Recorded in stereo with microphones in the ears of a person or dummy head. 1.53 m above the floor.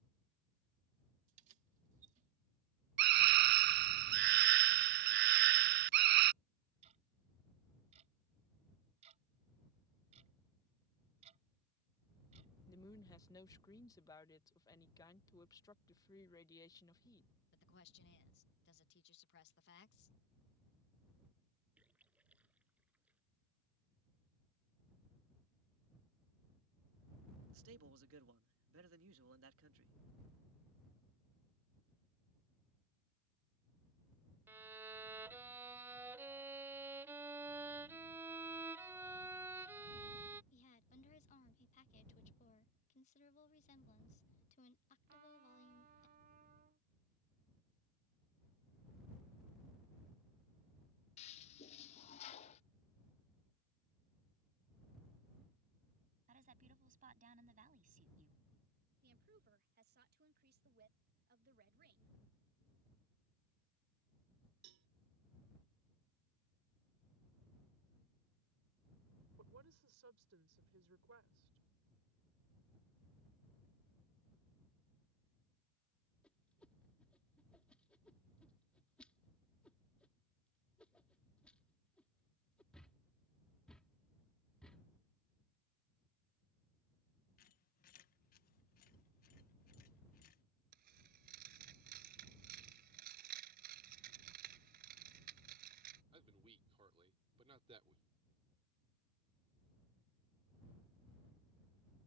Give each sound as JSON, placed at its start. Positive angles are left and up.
{"t": 1.3, "sound": "keys jangling", "side_deg": -40}
{"t": 3.0, "sound": "a scream", "side_deg": -55}
{"t": 6.8, "sound": "ticking", "side_deg": -35}
{"t": 12.7, "sound": "a woman speaking", "side_deg": 20}
{"t": 17.5, "sound": "a woman speaking", "side_deg": 60}
{"t": 21.8, "sound": "a splash", "side_deg": -5}
{"t": 27.5, "sound": "a man speaking", "side_deg": -75}
{"t": 34.5, "sound": "a violin", "side_deg": -15}
{"t": 40.5, "sound": "a woman speaking", "side_deg": 40}
{"t": 45.1, "sound": "a trumpet", "side_deg": -50}
{"t": 51.2, "sound": "a toilet flushing", "side_deg": 40}
{"t": 56.3, "sound": "a woman speaking", "side_deg": -45}
{"t": 59.0, "sound": "a woman speaking", "side_deg": -50}
{"t": 64.6, "sound": "a cowbell", "side_deg": -60}
{"t": 69.4, "sound": "a woman speaking", "side_deg": -80}
{"t": 76.2, "sound": "a whoosh", "side_deg": 5}
{"t": 82.7, "sound": "a thud", "side_deg": 5}
{"t": 87.4, "sound": "a squeak", "side_deg": 45}
{"t": 90.7, "sound": "a dropped coin", "side_deg": -50}
{"t": 96.1, "sound": "a man speaking", "side_deg": -30}